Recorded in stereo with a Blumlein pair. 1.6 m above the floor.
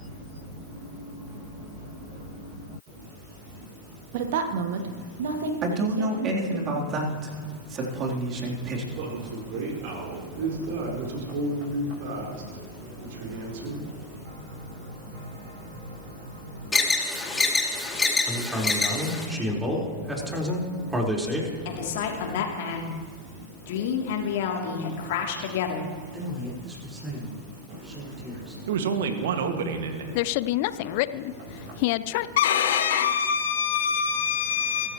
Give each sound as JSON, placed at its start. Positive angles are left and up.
{"t": 4.1, "sound": "a woman speaking", "azimuth_deg": -50, "distance_m": 1.4}
{"t": 5.6, "sound": "a man speaking", "azimuth_deg": -30, "distance_m": 3.5}
{"t": 9.0, "sound": "a man speaking", "azimuth_deg": -50, "distance_m": 4.0}
{"t": 10.4, "sound": "a man speaking", "azimuth_deg": -50, "distance_m": 4.5}
{"t": 16.7, "sound": "an alarm", "azimuth_deg": 10, "distance_m": 3.0}
{"t": 18.3, "sound": "a man speaking", "azimuth_deg": -5, "distance_m": 4.5}
{"t": 21.6, "sound": "a woman speaking", "azimuth_deg": 50, "distance_m": 3.0}
{"t": 26.1, "sound": "a man speaking", "azimuth_deg": -10, "distance_m": 6.0}
{"t": 28.7, "sound": "a man speaking", "azimuth_deg": -60, "distance_m": 2.0}
{"t": 30.1, "sound": "a woman speaking", "azimuth_deg": 50, "distance_m": 0.5}
{"t": 32.4, "sound": "a violin", "azimuth_deg": 55, "distance_m": 1.2}